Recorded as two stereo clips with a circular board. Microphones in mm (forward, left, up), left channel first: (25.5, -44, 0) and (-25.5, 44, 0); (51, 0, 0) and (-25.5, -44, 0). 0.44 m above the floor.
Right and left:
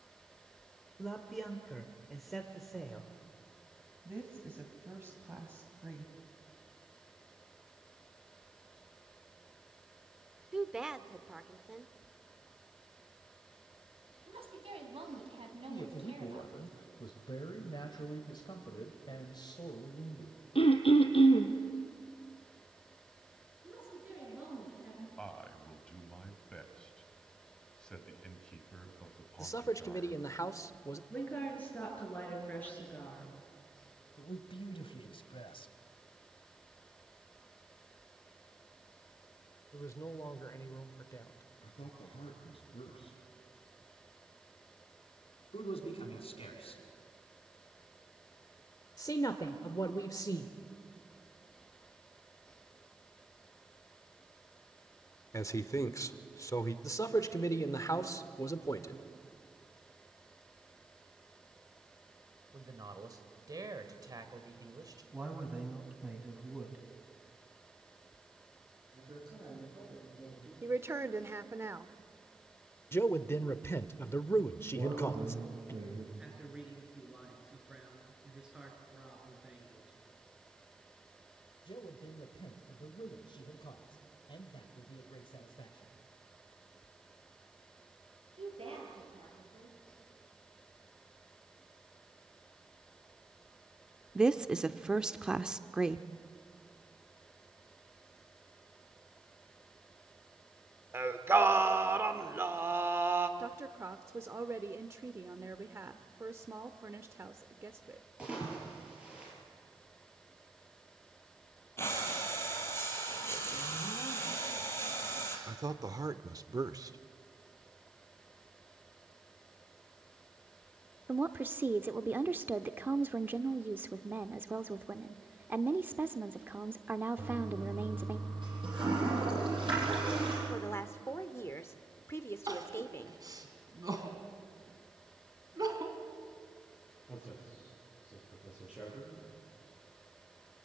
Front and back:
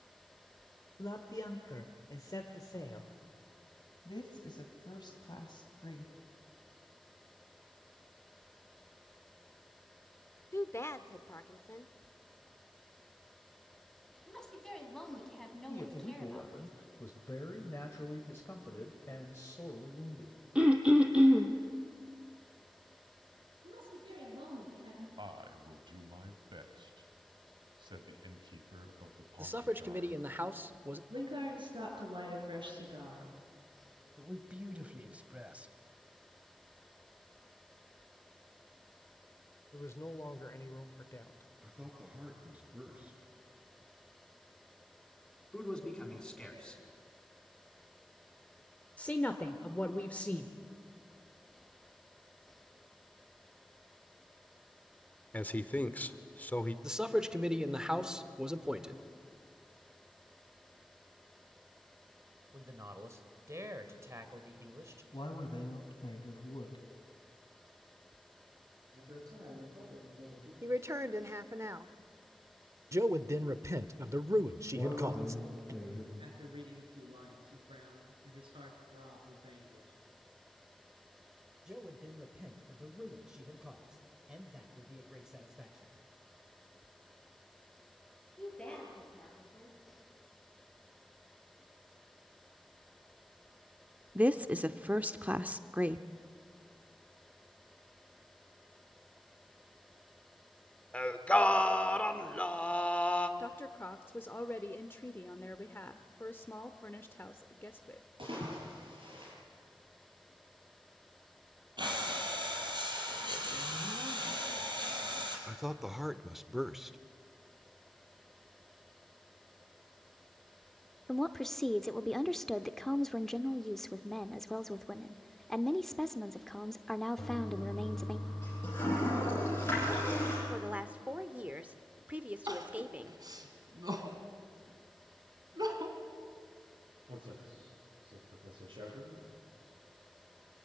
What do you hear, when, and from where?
1.0 s a man speaking: 30° left, 1.7 m
4.0 s a woman speaking: 55° left, 2.5 m
10.5 s a woman speaking: 45° left, 1.0 m
14.3 s a woman speaking: 110° left, 4 m
15.7 s a man speaking: 30° right, 2.0 m
20.6 s throat clearing: 75° right, 2.5 m
23.6 s a woman speaking: 165° right, 6 m
25.2 s a man speaking: 140° right, 2.5 m
29.4 s a man speaking: 95° right, 1.1 m
31.1 s a woman speaking: 135° right, 7 m
34.2 s a man speaking: 80° right, 2.0 m
39.7 s a man speaking: 15° right, 1.5 m
41.6 s a man speaking: 75° right, 5.5 m
45.5 s a man speaking: 55° right, 5 m
49.0 s a woman speaking: 35° right, 1.3 m
55.3 s a man speaking: 30° right, 1.2 m
56.8 s a man speaking: 75° right, 1.4 m
62.5 s a man speaking: 160° left, 2.5 m
65.1 s a man speaking: 45° left, 4 m
68.9 s a man speaking: 165° left, 9.5 m
70.6 s a woman speaking: 170° left, 1.0 m
72.9 s a man speaking: 115° right, 1.0 m
74.7 s a man speaking: 115° left, 6 m
76.2 s a man speaking: 155° right, 6 m
81.7 s a man speaking: 70° right, 2 m
88.4 s a woman speaking: 105° left, 8.5 m
94.2 s a woman speaking: 175° right, 0.7 m
100.9 s singing: 85° left, 1.3 m
103.4 s a woman speaking: 75° left, 0.9 m
108.2 s a splash: 160° right, 9.5 m
111.8 s breathing: 125° right, 4.5 m
115.5 s a man speaking: 125° left, 0.9 m
121.1 s a woman speaking: 105° left, 0.7 m
127.2 s a toilet flushing: 90° left, 9.5 m
130.5 s a woman speaking: 95° right, 1.2 m
132.5 s crying: 170° left, 2.5 m
137.1 s a man speaking: 160° right, 8 m